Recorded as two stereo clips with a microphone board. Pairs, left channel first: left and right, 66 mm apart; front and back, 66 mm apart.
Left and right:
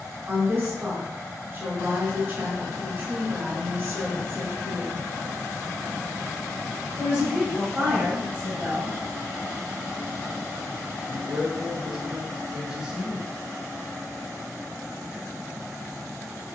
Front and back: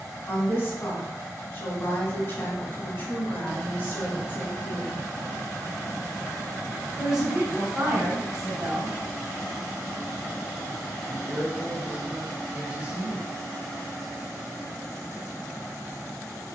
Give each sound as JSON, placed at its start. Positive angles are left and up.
{"t": 0.3, "sound": "a woman speaking", "azimuth_deg": -45, "distance_m": 1.8}
{"t": 7.0, "sound": "a woman speaking", "azimuth_deg": -120, "distance_m": 1.2}
{"t": 11.1, "sound": "a man speaking", "azimuth_deg": -145, "distance_m": 1.1}